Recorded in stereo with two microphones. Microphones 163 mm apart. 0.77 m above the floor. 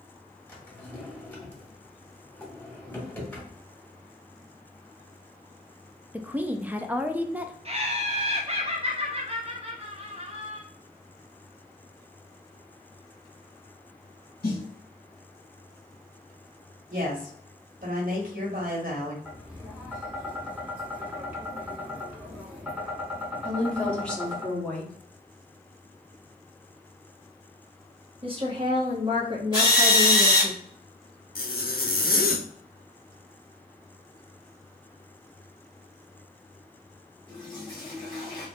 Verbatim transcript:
The queen had already met. Yes, but I make hereby a vow. Ellen felt herself grow white. Mister Hale and Margaret knelt by the window.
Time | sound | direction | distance
0.5 | a drawer | 10° left (ahead or behind) | 1.4 m
6.1 | a woman speaking | 10° right (ahead or behind) | 0.5 m
7.7 | laughter | 35° right (ahead or behind) | 0.6 m
14.4 | a snare drum | 70° left (ahead or behind) | 1.7 m
16.9 | a woman speaking | 55° right (ahead or behind) | 1.9 m
19.2 | tapping | 5° right (ahead or behind) | 1.5 m
23.4 | a woman speaking | 10° left (ahead or behind) | 1.5 m
28.2 | a woman speaking | 35° right (ahead or behind) | 1.3 m
29.5 | a drill | 25° left (ahead or behind) | 2 m
31.4 | a zipper | 65° left (ahead or behind) | 0.7 m
37.3 | a toilet flushing | 30° left (ahead or behind) | 1.8 m